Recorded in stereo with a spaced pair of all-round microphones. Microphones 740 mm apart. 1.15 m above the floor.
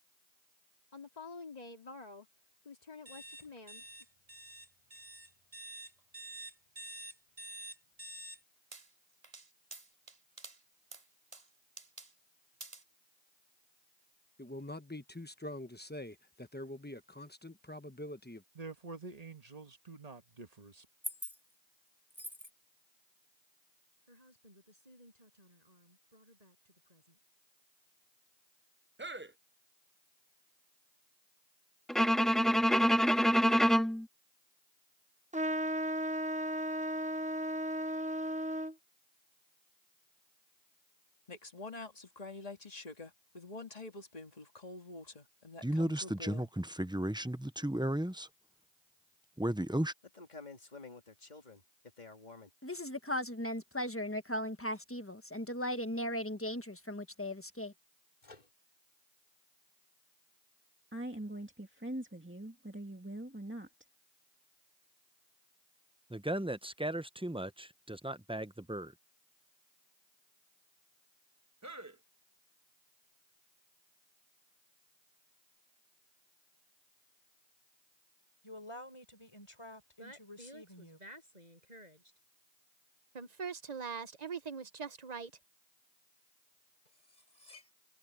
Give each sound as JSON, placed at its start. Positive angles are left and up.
{"t": 0.9, "sound": "a woman speaking", "side_deg": 65}
{"t": 3.0, "sound": "an alarm clock", "side_deg": -55}
{"t": 8.7, "sound": "a pop", "side_deg": -45}
{"t": 14.4, "sound": "a man speaking", "side_deg": 15}
{"t": 18.6, "sound": "a man speaking", "side_deg": -60}
{"t": 21.0, "sound": "keys jangling", "side_deg": -5}
{"t": 24.1, "sound": "a woman speaking", "side_deg": -60}
{"t": 29.0, "sound": "a man speaking", "side_deg": -15}
{"t": 31.9, "sound": "a violin", "side_deg": 0}
{"t": 35.3, "sound": "a trumpet", "side_deg": -10}
{"t": 41.3, "sound": "a woman speaking", "side_deg": 60}
{"t": 45.6, "sound": "a man speaking", "side_deg": -5}
{"t": 50.0, "sound": "a man speaking", "side_deg": 80}
{"t": 52.6, "sound": "a woman speaking", "side_deg": 20}
{"t": 58.2, "sound": "a microwave", "side_deg": 85}
{"t": 60.9, "sound": "a woman speaking", "side_deg": -15}
{"t": 66.1, "sound": "a man speaking", "side_deg": -10}
{"t": 71.6, "sound": "a man speaking", "side_deg": -25}
{"t": 78.4, "sound": "a woman speaking", "side_deg": 40}
{"t": 80.0, "sound": "a woman speaking", "side_deg": -70}
{"t": 83.2, "sound": "a woman speaking", "side_deg": -65}
{"t": 86.8, "sound": "cutlery clinking", "side_deg": 65}